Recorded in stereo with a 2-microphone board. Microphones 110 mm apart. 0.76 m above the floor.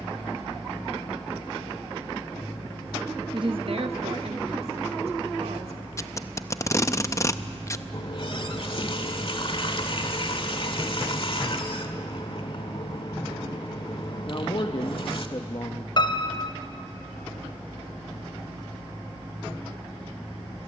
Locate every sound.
3.3 s a woman speaking: 45° right (ahead or behind), 0.9 m; by 5.9 s 80° right, 3.5 m
6.0 s tape being pulled: 25° left (ahead or behind), 0.6 m
7.9 s a running tap: 55° left (ahead or behind), 1.6 m
14.3 s a man speaking: 40° left (ahead or behind), 0.9 m
16.0 s a piano: 45° left (ahead or behind), 1.6 m